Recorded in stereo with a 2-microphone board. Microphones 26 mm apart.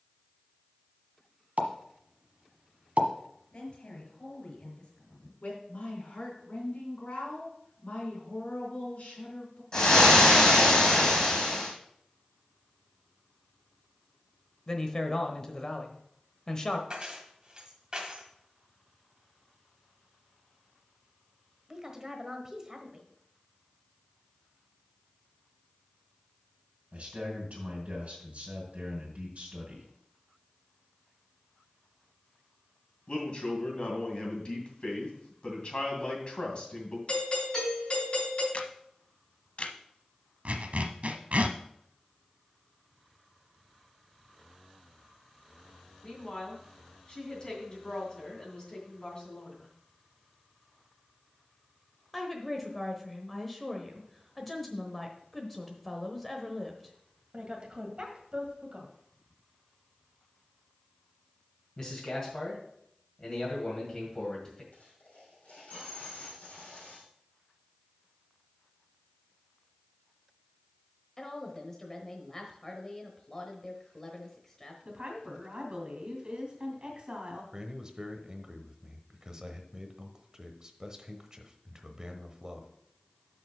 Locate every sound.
1.6 s a pop: 65° right (ahead or behind), 1.2 m
3.5 s a woman speaking: 50° left (ahead or behind), 4 m
5.4 s a woman speaking: 65° left (ahead or behind), 3.5 m
9.7 s frying: 25° left (ahead or behind), 2.5 m
14.7 s a man speaking: 25° left (ahead or behind), 1.0 m
16.9 s keys jangling: 30° right (ahead or behind), 1.5 m
21.7 s a woman speaking: 25° right (ahead or behind), 1.3 m
26.9 s a man speaking: 55° right (ahead or behind), 2.5 m
33.1 s a man speaking: 45° left (ahead or behind), 2.5 m
37.1 s a doorbell: 45° left (ahead or behind), 4 m
38.5 s a camera shutter: 50° left (ahead or behind), 0.7 m
40.5 s a zipper: 65° right (ahead or behind), 0.7 m
46.0 s a woman speaking: 35° left (ahead or behind), 2.5 m
52.1 s a woman speaking: 5° left (ahead or behind), 1.0 m
57.3 s a woman speaking: 40° right (ahead or behind), 2.0 m
61.8 s a man speaking: 35° left (ahead or behind), 2 m
64.7 s a dropped coin: 85° left, 3 m
71.2 s a woman speaking: 20° left (ahead or behind), 1.0 m
74.8 s a woman speaking: 45° right (ahead or behind), 2.5 m
77.5 s a man speaking: 25° right (ahead or behind), 1.0 m